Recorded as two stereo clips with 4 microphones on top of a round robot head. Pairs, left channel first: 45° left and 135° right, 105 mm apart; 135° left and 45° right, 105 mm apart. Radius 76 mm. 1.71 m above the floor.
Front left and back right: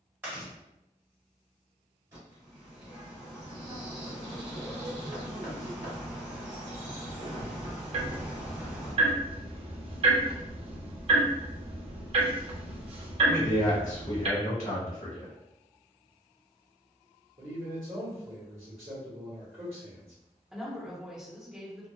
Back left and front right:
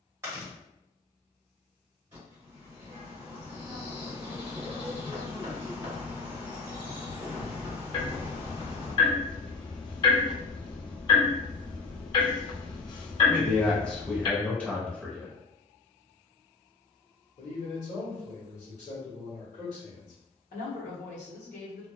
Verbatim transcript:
Give me the axe. We have no time to forget. But even its own flavor is acceptable in our cook's hands. A number of voices gave the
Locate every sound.
0.2 s chewing: 85° right, 1.4 m
2.1 s a bird: 90° right, 1.8 m
7.9 s ticking: 175° right, 0.5 m
13.3 s a man speaking: 60° left, 1.1 m
17.4 s a man speaking: straight behind, 1.2 m
20.5 s a woman speaking: 140° left, 0.9 m